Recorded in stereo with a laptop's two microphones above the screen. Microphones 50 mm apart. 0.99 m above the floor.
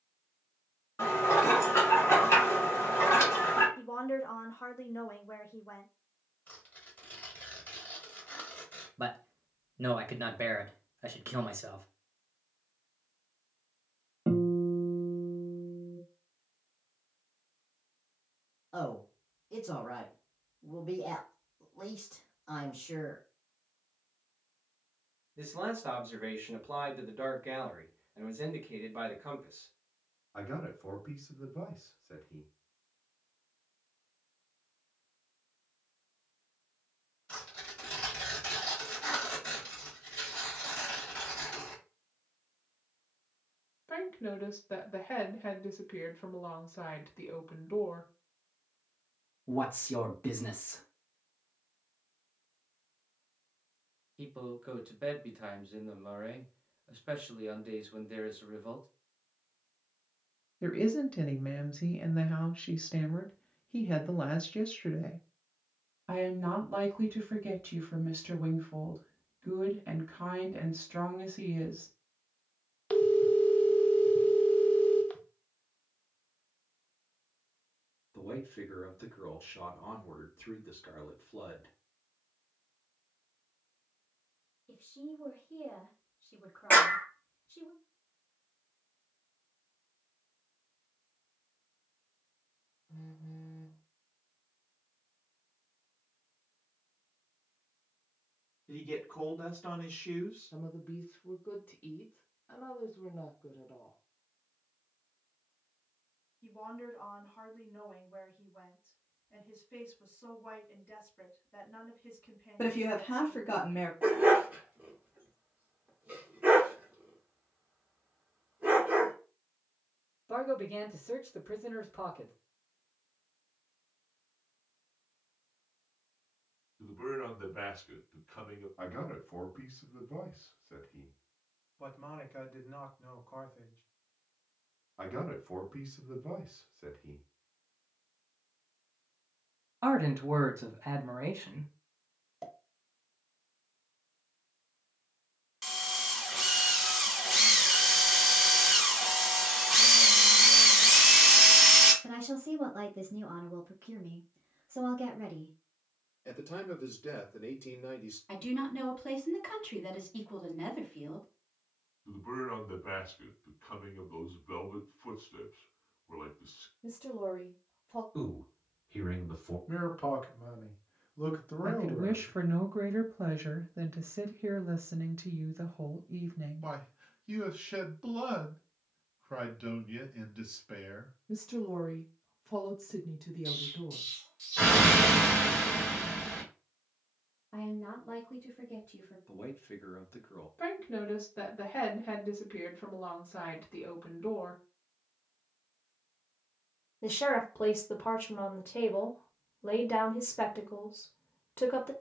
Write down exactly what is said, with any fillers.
He wandered on, hardly knowing where he went. But no, I could not bear it. I should kill myself. Oh, it's all right. We'll be at least, I'm sure. This last observation applied to the dark gallery and was indicated by the compass. I got it for a piece of advice, said he. Frank noticed that the head had disappeared from alongside the open door. What's your business? People go to bed betimes in the Marais, especially on days when there is a revolt. There isn't any Mamsie in the house, she stammered. He had the last yesterday. I am not likely to forget you for Mister Wingfold, good and kind and strong as he is. The white figure of the girl shot onward through the scarlet flood. If she were here, she would cry. She would... Did he get coal dust on his shoes? Some of the beasts were good to eat, and others were not good at all. He wandered on, hardly knowing where he went, and his face was so white and desperate that none of his companions... But if you have half forgotten Mayor... Fargo began to search the prisoner's pockets. To the bird on the basket, the coming of... I got it for a piece of advice, said he. But Monica did not know Carthage. I got it for a piece of advice, said he. Ardent words of admiration. But I shall see what light this new honor will procure me, so I'll get ready. At the time of his death in eighteen ninety... I do not know a place in the country that is equal to Netherfield. To the bird on the basket, the coming of those velvet footsteps were like the... Mister Lorry, fall... Ooh, hearing the for... Mere pocket money. Look at the railroad. I could wish for no greater pleasure than to sit here listening to you the whole evening. Why, you have shed blood, cried Donia in despair. Mister Lorry followed Sidney to the outer door. I am not likely to forget you for... The white figure of the girl. Frank noticed that the head had disappeared from alongside the open door. The sheriff placed the parchment on the table, laid down his spectacles, took up the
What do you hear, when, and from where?
1.0 s dishes clattering: 70° left (ahead or behind), 1.4 m
3.8 s a woman speaking: 70° left (ahead or behind), 0.7 m
6.5 s tearing paper: 40° left (ahead or behind), 0.9 m
9.0 s a man speaking: 70° right (ahead or behind), 0.5 m
14.3 s a guitar: 55° right (ahead or behind), 0.6 m
18.7 s a man speaking: 10° left (ahead or behind), 1.7 m
25.4 s a man speaking: 55° right (ahead or behind), 1.1 m
30.3 s a man speaking: 20° left (ahead or behind), 1.9 m
37.3 s tearing paper: 25° left (ahead or behind), 1.3 m
43.9 s a woman speaking: 55° left (ahead or behind), 0.9 m
49.5 s a man speaking: 40° left (ahead or behind), 0.8 m
54.2 s a man speaking: 25° right (ahead or behind), 0.6 m
60.6 s a woman speaking: 20° left (ahead or behind), 0.5 m
66.1 s a woman speaking: 55° right (ahead or behind), 1.3 m
72.9 s a phone ringing: 30° left (ahead or behind), 0.5 m
78.1 s a man speaking: 60° left (ahead or behind), 1.9 m
84.7 s a woman speaking: 20° left (ahead or behind), 1.9 m
86.7 s a clap: 35° left (ahead or behind), 1.1 m
92.9 s a phone buzzing: 70° left (ahead or behind), 1.1 m
98.7 s a man speaking: 30° left (ahead or behind), 1.1 m
100.5 s a woman speaking: 35° left (ahead or behind), 0.7 m
106.4 s a woman speaking: 55° left (ahead or behind), 2.0 m
112.6 s a woman speaking: 50° left (ahead or behind), 0.6 m
114.0 s a dog barking: 30° right (ahead or behind), 0.8 m
120.3 s a man speaking: 55° left (ahead or behind), 1.6 m
126.8 s a man speaking: 15° left (ahead or behind), 2 m
128.8 s a man speaking: 55° left (ahead or behind), 1.5 m
131.8 s a man speaking: 45° left (ahead or behind), 1.0 m
135.0 s a man speaking: 20° right (ahead or behind), 0.8 m
139.8 s a man speaking: 70° right (ahead or behind), 0.7 m
142.4 s a pop: 10° right (ahead or behind), 0.8 m
145.6 s a drill: 5° right (ahead or behind), 0.9 m
152.0 s a woman speaking: 60° right (ahead or behind), 0.8 m
156.2 s a man speaking: 60° left (ahead or behind), 1.2 m
158.3 s a woman speaking: 20° left (ahead or behind), 1.3 m
162.1 s a man speaking: 45° left (ahead or behind), 2.5 m
166.8 s a woman speaking: 55° left (ahead or behind), 1.9 m
168.1 s a man speaking: 20° left (ahead or behind), 2.5 m
169.7 s a man speaking: 40° left (ahead or behind), 1.0 m
171.6 s a woman speaking: 65° right (ahead or behind), 0.6 m
176.6 s a man speaking: 20° right (ahead or behind), 0.6 m
181.3 s a woman speaking: centre (ahead or behind), 0.5 m
183.4 s an explosion: 20° left (ahead or behind), 1.9 m
187.5 s a woman speaking: 35° left (ahead or behind), 1.1 m
189.3 s a man speaking: 50° left (ahead or behind), 0.7 m
190.6 s a woman speaking: 45° left (ahead or behind), 1.2 m
197.0 s a woman speaking: 50° left (ahead or behind), 0.6 m